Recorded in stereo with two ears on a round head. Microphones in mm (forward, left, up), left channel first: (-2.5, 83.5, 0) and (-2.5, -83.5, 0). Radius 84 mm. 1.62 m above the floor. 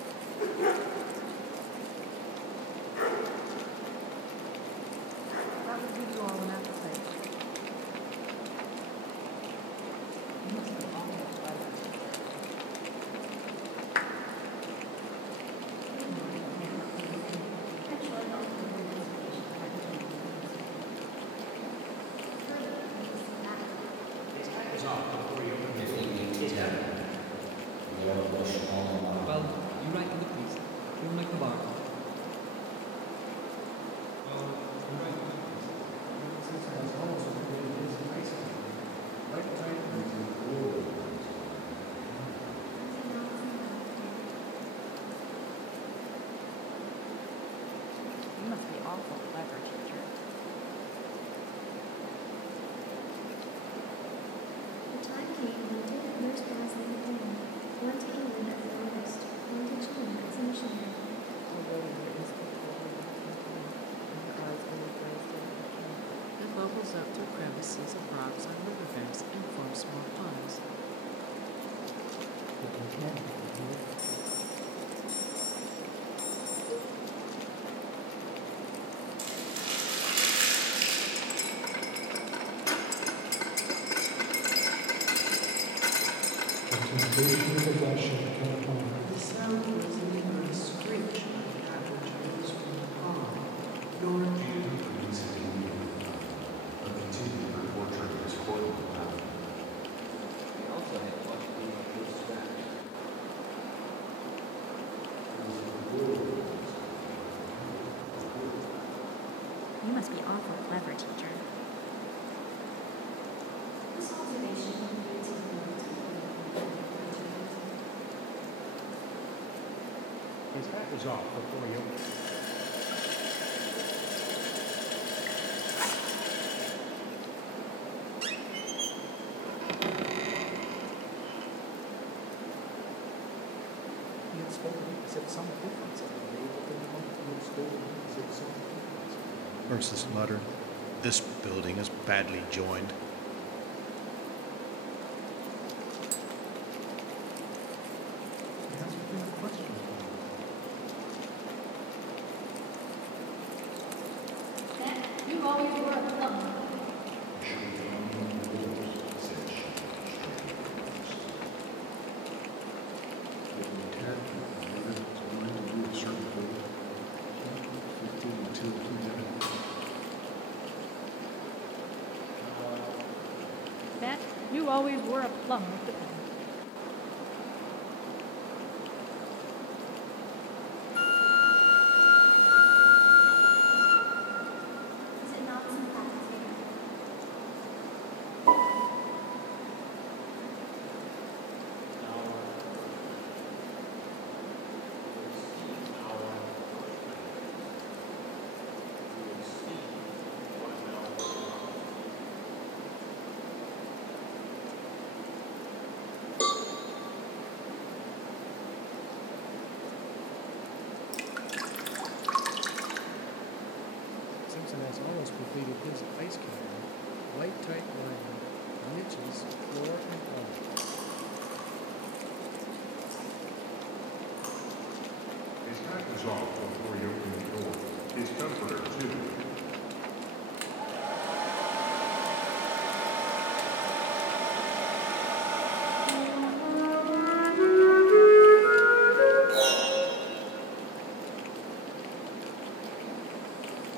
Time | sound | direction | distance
0.4 | a dog barking | 45° left (ahead or behind) | 1.6 m
5.7 | a woman speaking | 15° right (ahead or behind) | 1.1 m
10.4 | a woman speaking | 15° left (ahead or behind) | 4 m
13.9 | a clap | 50° left (ahead or behind) | 1.1 m
15.9 | a woman speaking | 10° right (ahead or behind) | 9 m
22.4 | a woman speaking | 80° left | 3.5 m
24.4 | a man speaking | 20° right (ahead or behind) | 4 m
25.8 | a man speaking | 55° right (ahead or behind) | 7 m
29.3 | a man speaking | 35° right (ahead or behind) | 1.5 m
34.2 | a man speaking | 75° right (ahead or behind) | 6 m
36.4 | a man speaking | 15° right (ahead or behind) | 8 m
39.9 | a man speaking | 30° left (ahead or behind) | 3.5 m
42.8 | a woman speaking | 65° left (ahead or behind) | 3 m
48.4 | a woman speaking | 10° left (ahead or behind) | 0.8 m
54.9 | a woman speaking | 45° left (ahead or behind) | 3 m
61.5 | a woman speaking | 40° left (ahead or behind) | 1.2 m
66.4 | a woman speaking | 75° right (ahead or behind) | 0.8 m
72.6 | a man speaking | 35° right (ahead or behind) | 1.2 m
74.0 | an alarm | 25° left (ahead or behind) | 5 m
76.7 | a cowbell | 20° left (ahead or behind) | 0.5 m
79.2 | crumpling | 30° right (ahead or behind) | 4.5 m
81.2 | cutlery clinking | 20° left (ahead or behind) | 1.4 m
86.7 | a man speaking | 35° right (ahead or behind) | 4.5 m
89.0 | a woman speaking | 60° right (ahead or behind) | 4 m
94.4 | a man speaking | 20° right (ahead or behind) | 6.5 m
100.6 | a man speaking | 20° right (ahead or behind) | 2 m
105.3 | a man speaking | 50° right (ahead or behind) | 6 m
109.8 | a woman speaking | 55° left (ahead or behind) | 1.1 m
113.9 | a woman speaking | 15° right (ahead or behind) | 6.5 m
116.5 | a whoosh | 30° left (ahead or behind) | 1.6 m
120.5 | a man speaking | 20° left (ahead or behind) | 1.1 m
122.0 | a running tap | 45° left (ahead or behind) | 1.3 m
125.7 | a zipper | 15° left (ahead or behind) | 1.6 m
128.2 | a squeak | 30° right (ahead or behind) | 0.7 m
134.3 | a man speaking | 5° right (ahead or behind) | 1.7 m
137.2 | a man speaking | 30° left (ahead or behind) | 2.5 m
139.7 | a man speaking | 55° right (ahead or behind) | 0.7 m
146.1 | tapping | 60° right (ahead or behind) | 0.7 m
148.7 | a man speaking | centre (ahead or behind) | 2.5 m
154.8 | a woman speaking | 25° right (ahead or behind) | 4.5 m
157.3 | a man speaking | 45° right (ahead or behind) | 7 m
163.5 | a man speaking | 75° left (ahead or behind) | 2.0 m
169.4 | a snare drum | 80° left | 4 m
172.4 | a man speaking | 90° right | 9.5 m
174.0 | a woman speaking | 10° left (ahead or behind) | 0.8 m
180.9 | a flute | 30° left (ahead or behind) | 0.8 m
185.2 | a woman speaking | 15° left (ahead or behind) | 3.5 m
188.5 | a piano | 45° right (ahead or behind) | 1.5 m
192.0 | a man speaking | 30° right (ahead or behind) | 2.5 m
195.9 | a man speaking | centre (ahead or behind) | 5 m
201.2 | a cowbell | 55° right (ahead or behind) | 4.5 m
206.4 | a cowbell | 10° left (ahead or behind) | 1.4 m
211.1 | dripping | centre (ahead or behind) | 1.2 m
214.5 | a man speaking | 50° left (ahead or behind) | 0.7 m
220.8 | chewing | 10° left (ahead or behind) | 3.5 m
225.7 | a man speaking | 20° left (ahead or behind) | 3 m
230.6 | a hair dryer | 10° right (ahead or behind) | 1.1 m
236.1 | a flute | 60° left (ahead or behind) | 2.5 m
239.5 | a piano | 55° right (ahead or behind) | 9 m